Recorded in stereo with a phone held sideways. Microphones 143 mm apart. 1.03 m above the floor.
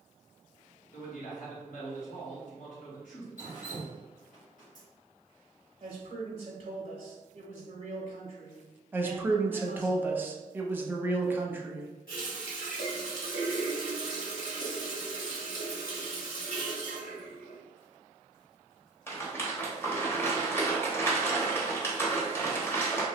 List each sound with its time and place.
0.9 s a man speaking: 65° left (ahead or behind), 1.4 m
3.4 s dripping: 65° left (ahead or behind), 1.5 m
5.8 s a man speaking: 50° right (ahead or behind), 0.7 m
8.9 s a man speaking: 15° right (ahead or behind), 0.5 m
12.1 s a running tap: 90° left, 1.2 m
19.1 s a rattle: 15° left (ahead or behind), 0.9 m